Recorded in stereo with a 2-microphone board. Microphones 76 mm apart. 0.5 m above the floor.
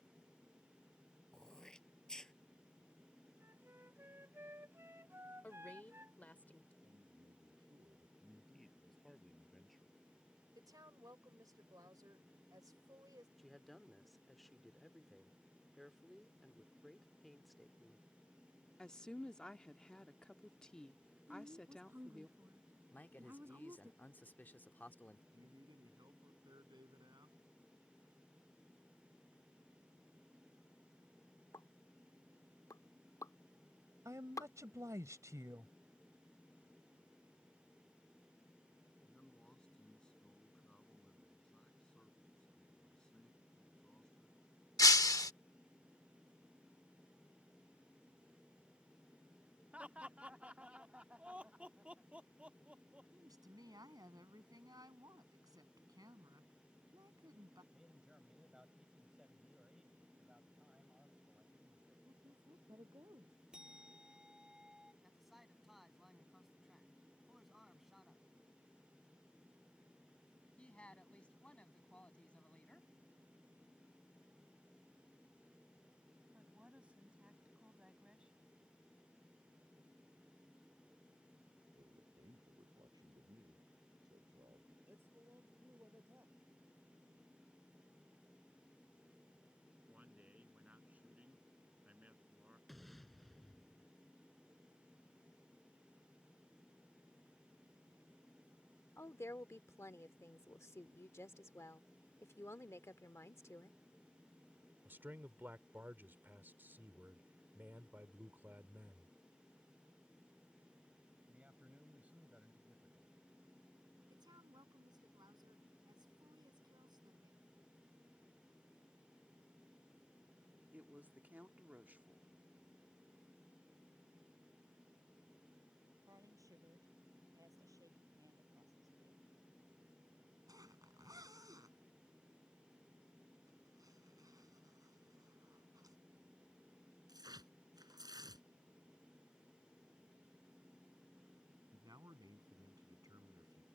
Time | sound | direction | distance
1.3 | throat clearing | 10° left (ahead or behind) | ?
3.4 | a flute | 35° right (ahead or behind) | ?
5.4 | a woman speaking | 20° left (ahead or behind) | ?
6.8 | a man speaking | 85° right | ?
8.2 | a man speaking | 5° left (ahead or behind) | ?
10.6 | a woman speaking | 65° right (ahead or behind) | ?
13.4 | a woman speaking | centre (ahead or behind) | ?
18.8 | a woman speaking | 10° left (ahead or behind) | ?
21.3 | a woman speaking | 35° right (ahead or behind) | ?
22.9 | a man speaking | 25° left (ahead or behind) | ?
25.3 | a man speaking | 80° right | ?
31.5 | a pop | 55° left (ahead or behind) | ?
34.0 | a woman speaking | 50° right (ahead or behind) | ?
39.0 | a man speaking | 10° left (ahead or behind) | ?
44.8 | breaking glass | 55° left (ahead or behind) | ?
49.7 | laughter | 20° right (ahead or behind) | ?
53.1 | a woman speaking | 65° right (ahead or behind) | ?
57.7 | a man speaking | 10° right (ahead or behind) | ?
62.0 | a woman speaking | 60° right (ahead or behind) | ?
63.5 | a bell | 10° right (ahead or behind) | ?
65.0 | a man speaking | 5° right (ahead or behind) | ?
70.6 | a woman speaking | 15° left (ahead or behind) | ?
76.3 | a woman speaking | 15° right (ahead or behind) | ?
81.8 | a man speaking | 65° right (ahead or behind) | ?
84.8 | a man speaking | 35° right (ahead or behind) | ?
89.9 | a man speaking | 20° right (ahead or behind) | ?
92.7 | an explosion | centre (ahead or behind) | ?
99.0 | a woman speaking | 40° left (ahead or behind) | ?
104.8 | a man speaking | 30° right (ahead or behind) | ?
111.3 | a man speaking | 20° right (ahead or behind) | ?
114.1 | a woman speaking | 80° right | ?
120.7 | a woman speaking | 25° right (ahead or behind) | ?
126.0 | a woman speaking | 50° right (ahead or behind) | ?
130.5 | a zipper | 60° right (ahead or behind) | ?
137.1 | tearing paper | 70° right (ahead or behind) | ?
141.7 | a man speaking | 60° right (ahead or behind) | ?